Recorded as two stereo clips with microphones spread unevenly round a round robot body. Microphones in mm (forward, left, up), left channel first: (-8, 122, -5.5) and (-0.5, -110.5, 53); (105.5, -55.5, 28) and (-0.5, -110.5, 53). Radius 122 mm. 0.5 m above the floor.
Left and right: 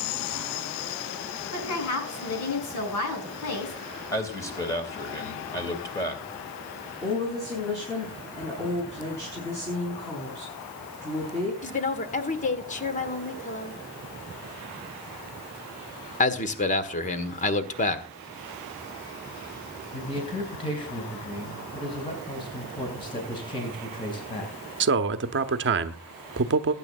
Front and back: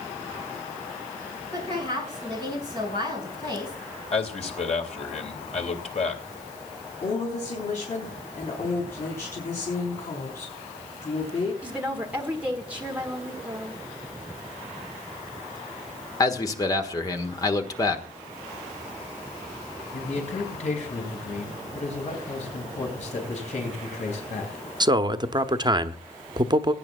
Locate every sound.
1.5 s a woman speaking: 100° left, 5.5 m
4.1 s a man speaking: 25° left, 3 m
7.0 s a woman speaking: 20° left, 4 m
11.6 s a woman speaking: 120° left, 1.5 m
16.2 s a man speaking: 65° left, 1.3 m
19.9 s a man speaking: 30° left, 3.5 m
24.8 s a man speaking: 105° right, 0.9 m